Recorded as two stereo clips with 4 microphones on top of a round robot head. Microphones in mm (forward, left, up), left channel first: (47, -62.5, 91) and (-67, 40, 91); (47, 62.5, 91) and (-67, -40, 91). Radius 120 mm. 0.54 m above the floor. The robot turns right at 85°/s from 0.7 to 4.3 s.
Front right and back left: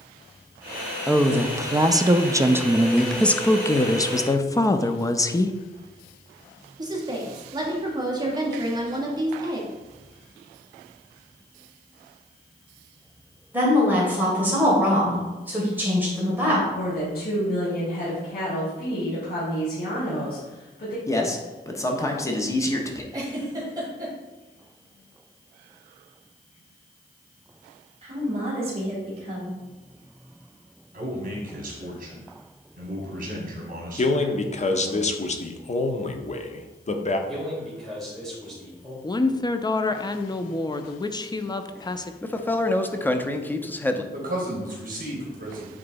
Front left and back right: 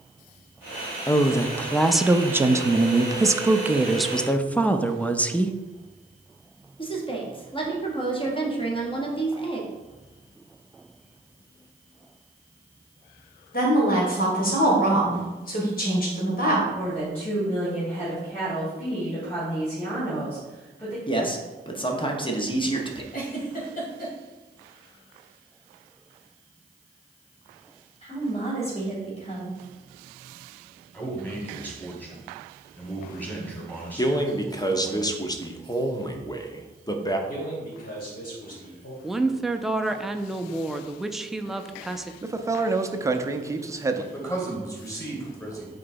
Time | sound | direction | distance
1.1 | a woman speaking | 60° left | 0.6 m
6.8 | a woman speaking | 85° left | 1.7 m
13.5 | a woman speaking | 60° left | 2.5 m
16.7 | a woman speaking | 40° right | 3 m
21.1 | a man speaking | 15° left | 1.2 m
23.1 | a giggle | 70° left | 2.5 m
28.0 | a woman speaking | 90° left | 3 m
30.9 | a man speaking | 120° left | 2.5 m
34.0 | a man speaking | 15° right | 0.9 m
37.3 | a man speaking | 45° left | 3 m
39.0 | a woman speaking | 55° right | 0.6 m
42.2 | a man speaking | 100° right | 0.7 m
44.1 | a man speaking | 110° left | 2.5 m